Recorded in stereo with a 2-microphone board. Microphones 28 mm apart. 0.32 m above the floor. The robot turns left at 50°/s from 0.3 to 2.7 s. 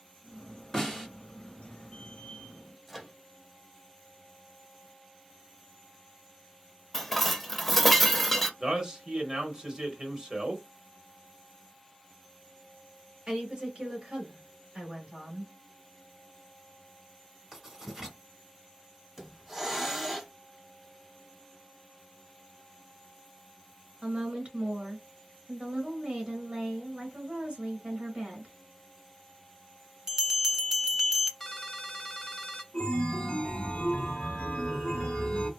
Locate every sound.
0.7 s a snare drum: 20° left (ahead or behind), 1.3 m; by 1.1 s 10° left (ahead or behind), 1.3 m
2.9 s a microwave: 5° right (ahead or behind), 0.6 m
6.9 s dishes clattering: 5° left (ahead or behind), 0.5 m
8.6 s a man speaking: 30° right (ahead or behind), 1.0 m
13.3 s a woman speaking: 30° right (ahead or behind), 1.6 m
17.5 s writing: 15° right (ahead or behind), 1.5 m
19.2 s a hiss: 10° right (ahead or behind), 0.9 m
24.0 s a woman speaking: 35° right (ahead or behind), 1.3 m
30.1 s a bell: 15° right (ahead or behind), 0.8 m
31.4 s a ringtone: 10° left (ahead or behind), 1.0 m
32.7 s a chime: 40° left (ahead or behind), 1.0 m